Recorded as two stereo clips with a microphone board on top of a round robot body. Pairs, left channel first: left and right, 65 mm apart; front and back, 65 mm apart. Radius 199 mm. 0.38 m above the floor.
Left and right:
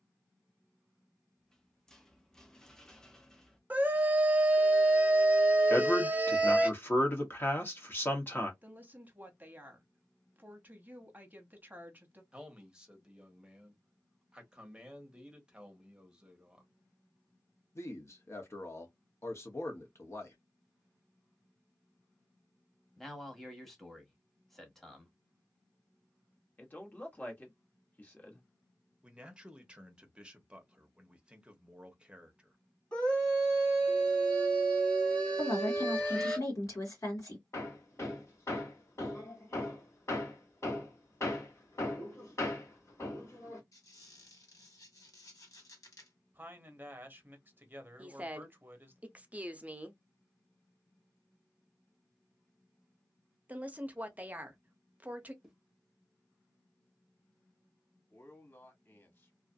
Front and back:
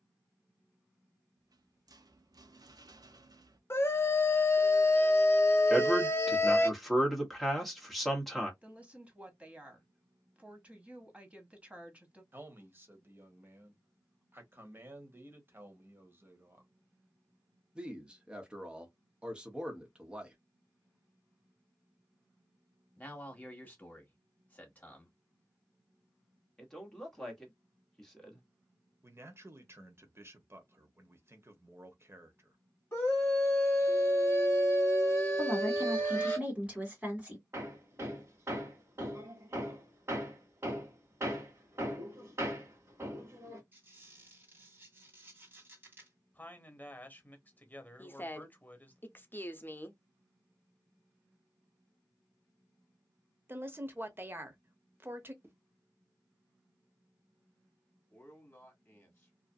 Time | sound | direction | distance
1.4 | a rattle | 170° left | 0.5 m
3.7 | a scream | 35° right | 1.0 m
5.7 | a man speaking | 85° left | 1.4 m
8.6 | a woman speaking | 125° right | 1.2 m
12.3 | a man speaking | 160° right | 1.3 m
17.8 | a man speaking | 110° left | 1.0 m
23.0 | a man speaking | 10° left | 1.5 m
26.6 | a man speaking | 75° left | 1.5 m
29.0 | a man speaking | 155° right | 1.1 m
32.9 | a scream | 40° left | 1.7 m
35.4 | a woman speaking | 115° left | 1.9 m
37.5 | hammering | 130° left | 1.4 m
43.7 | a squeak | 120° left | 1.8 m
46.3 | a man speaking | 50° right | 1.2 m
48.0 | a woman speaking | 35° right | 0.9 m
53.5 | a woman speaking | 145° right | 0.9 m
55.4 | a zipper | 170° right | 1.5 m
58.1 | a man speaking | 55° left | 1.9 m